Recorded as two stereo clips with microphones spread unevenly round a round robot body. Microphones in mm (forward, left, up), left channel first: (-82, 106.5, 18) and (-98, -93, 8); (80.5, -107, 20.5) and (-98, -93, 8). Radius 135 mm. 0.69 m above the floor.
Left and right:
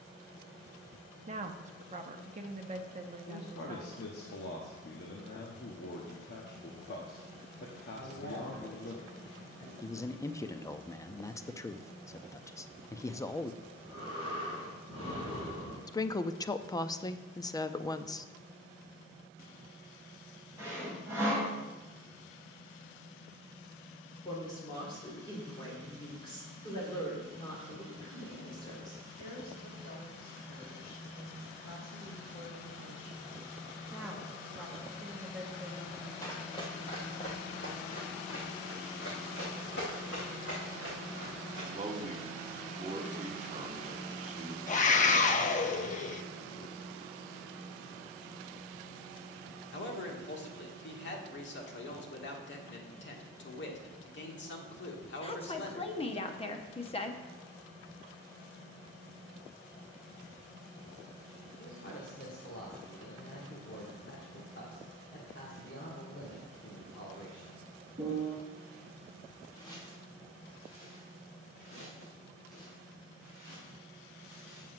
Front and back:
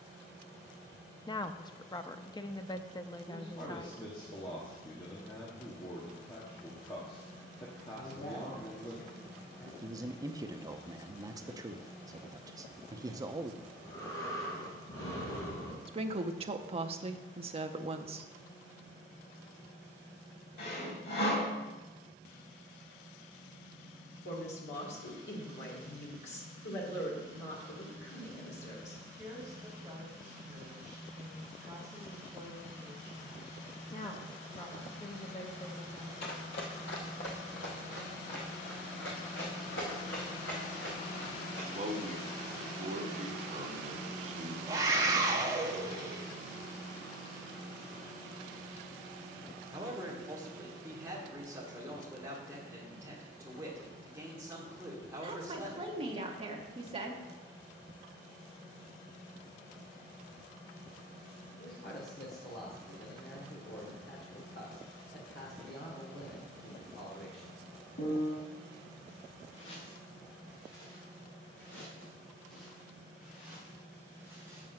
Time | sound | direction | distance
1.3 | a woman speaking | 65° right | 0.8 m
3.3 | a man speaking | 65° left | 1.0 m
8.0 | a man speaking | 60° left | 3.5 m
9.8 | a man speaking | 150° left | 0.5 m
13.6 | breathing | 20° left | 3.5 m
15.9 | a woman speaking | 150° left | 0.5 m
20.6 | sawing | 15° right | 3 m
24.2 | a woman speaking | 10° left | 2.5 m
29.2 | a woman speaking | 90° left | 3 m
33.9 | a woman speaking | 10° right | 1.1 m
36.2 | running footsteps | 10° left | 1.4 m
41.7 | a man speaking | 145° right | 1.4 m
44.7 | a scream | 120° left | 0.6 m
49.7 | a man speaking | 100° left | 1.9 m
55.2 | a woman speaking | 135° left | 1.1 m
61.6 | a man speaking | 40° left | 1.6 m
68.0 | a piano | 30° right | 3 m
69.5 | footsteps | 5° left | 5 m